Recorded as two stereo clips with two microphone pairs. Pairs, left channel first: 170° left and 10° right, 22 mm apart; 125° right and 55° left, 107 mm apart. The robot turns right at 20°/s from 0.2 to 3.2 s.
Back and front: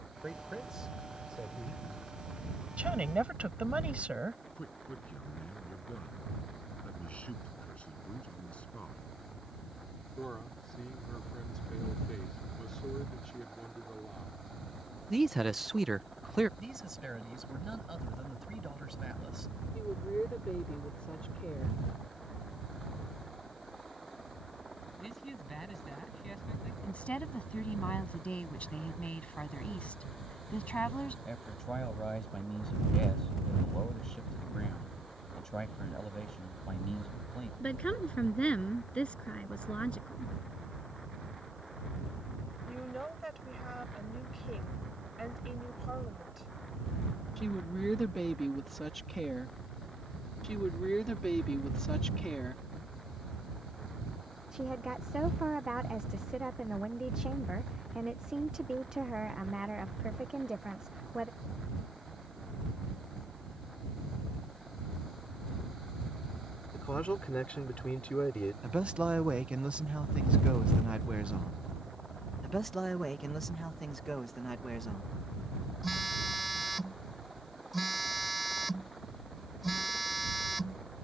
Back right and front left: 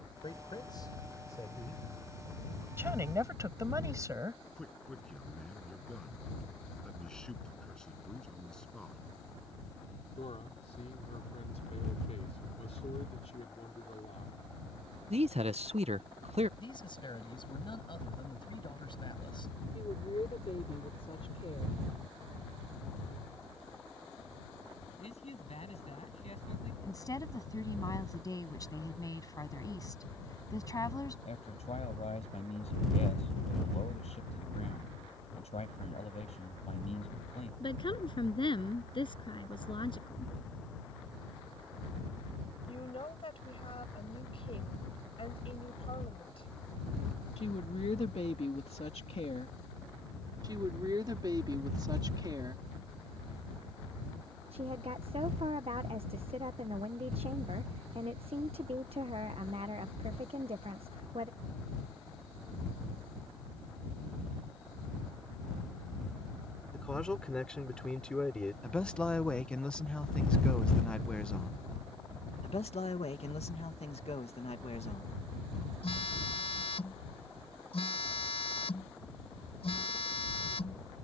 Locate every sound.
0.2 s a man speaking: 85° right; by 2.7 s 40° right
2.8 s a woman speaking: 15° right; by 4.4 s 5° right
4.5 s a man speaking: 150° left
10.2 s a man speaking: 130° right
15.1 s a man speaking: 60° left
16.6 s a man speaking: 85° right
19.7 s a woman speaking: 155° right
25.0 s a man speaking: 115° right
26.8 s a woman speaking: 175° left
31.2 s a man speaking: 125° right
37.6 s a woman speaking: 165° right
42.7 s a woman speaking: 95° right
47.4 s a woman speaking: 110° right
50.4 s a woman speaking: 100° left
54.5 s a woman speaking: 35° left
66.7 s a man speaking: 150° left
68.6 s a man speaking: 45° right
72.4 s a man speaking: 115° right
75.8 s a phone buzzing: 105° right